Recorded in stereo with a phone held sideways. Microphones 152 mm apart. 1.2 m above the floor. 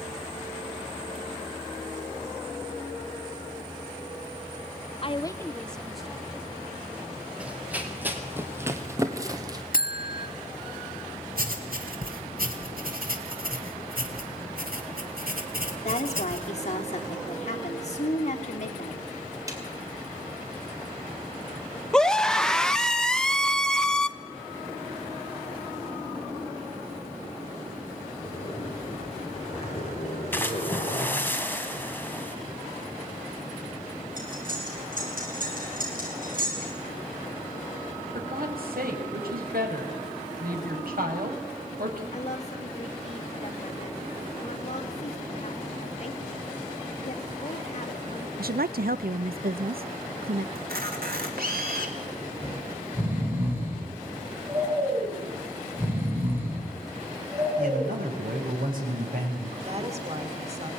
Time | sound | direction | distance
5.0 | a woman speaking | 40° left (ahead or behind) | 0.7 m
7.4 | running footsteps | 10° right (ahead or behind) | 3 m
9.7 | a buzzer | 70° left (ahead or behind) | 1.4 m
11.4 | writing | 75° right (ahead or behind) | 3 m
15.8 | a woman speaking | 50° left (ahead or behind) | 3.5 m
19.5 | a snare drum | 20° right (ahead or behind) | 4 m
21.9 | a scream | 5° left (ahead or behind) | 1.2 m
28.2 | a zipper | 40° left (ahead or behind) | 9 m
30.3 | a splash | 15° left (ahead or behind) | 2.5 m
34.2 | cutlery clinking | 65° right (ahead or behind) | 9.5 m
38.1 | a woman speaking | 80° right | 5.5 m
42.1 | a woman speaking | 45° left (ahead or behind) | 3 m
48.4 | a woman speaking | 85° right | 0.6 m
50.5 | a camera shutter | 85° right | 3 m
52.4 | snoring | 15° right (ahead or behind) | 8 m
57.6 | a man speaking | 70° right (ahead or behind) | 8 m
59.6 | a woman speaking | 45° right (ahead or behind) | 4.5 m